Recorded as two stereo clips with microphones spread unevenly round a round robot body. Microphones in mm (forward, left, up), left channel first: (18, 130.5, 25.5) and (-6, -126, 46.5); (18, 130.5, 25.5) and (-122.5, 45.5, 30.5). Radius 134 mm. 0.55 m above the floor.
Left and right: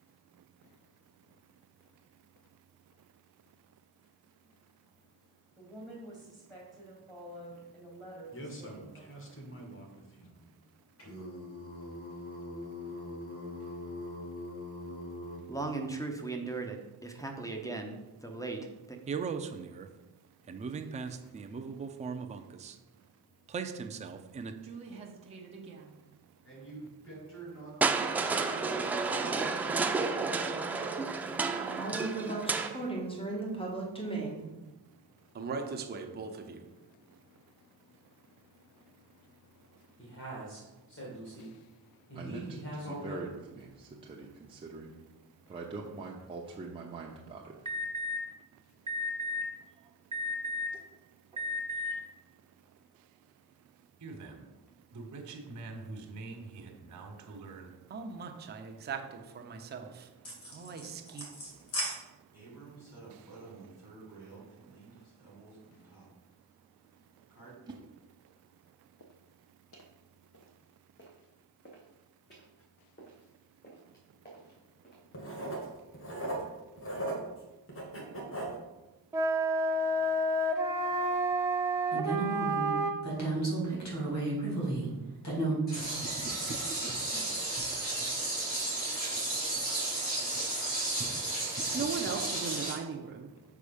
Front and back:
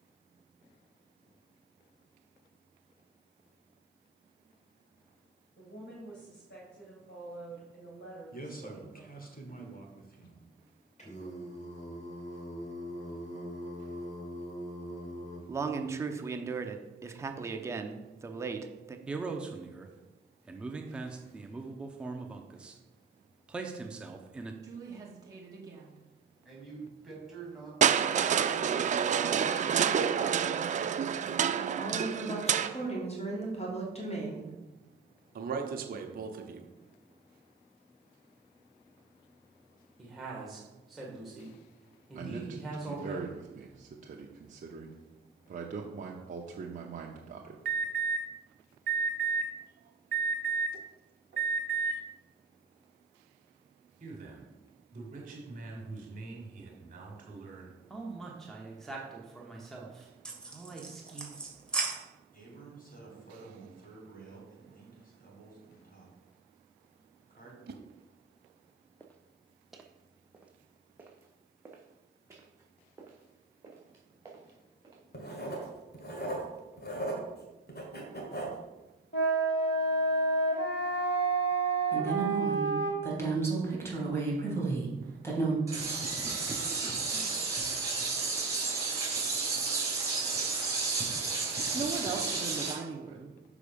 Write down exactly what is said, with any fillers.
The woman was suspected and followed in the letter. Yes, I will cast in my lot with him. Long in truth we endured it, if happily again, though late. The... He arose from the earth, and moving past the immovable form of Uncas, placed himself in a... Julie hesitated again. And you bent her not... All of the recordings were in the public domain. I'm right this way, both of you. He has, said Lucy. Indeed, I meant he has already. Buried with me, said Teddy, considering. But I don't mind altering my mind about it. Here then, the wretched man whose name he had now to learn. How much I exacted for myself. How I schemed. Abram set a foot on the third rail and leaned his elbows on the top. Cart. And then anon, the damsel picked her away privily, that no... No one else was in the dining room.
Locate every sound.
5.6 s a woman speaking: 10° left, 2.5 m
8.3 s a man speaking: 50° left, 1.4 m
11.0 s singing: 70° left, 2.5 m
15.5 s a man speaking: 145° left, 0.9 m
19.1 s a man speaking: 70° right, 0.6 m
24.6 s a woman speaking: 120° right, 1.1 m
26.4 s a man speaking: 125° left, 4 m
27.8 s crushing: straight behind, 0.6 m
31.8 s a woman speaking: 35° left, 1.5 m
35.4 s a man speaking: 145° right, 1.0 m
40.0 s a man speaking: 120° left, 1.8 m
42.1 s a man speaking: 165° right, 0.8 m
47.6 s an alarm: 170° right, 1.2 m
54.0 s a man speaking: 100° right, 1.7 m
57.9 s a man speaking: 55° right, 1.0 m
60.2 s tearing paper: 115° left, 2 m
62.3 s a man speaking: 65° left, 3.5 m
67.7 s a whoosh: 170° right, 0.9 m
69.0 s footsteps: 110° left, 1.0 m; by 75.0 s 145° left, 4 m
75.1 s writing: 45° left, 1.6 m
79.1 s a flute: 15° right, 0.7 m
81.9 s a woman speaking: 105° left, 3.5 m
85.7 s a bird: 140° left, 4 m
91.7 s a woman speaking: 105° right, 0.7 m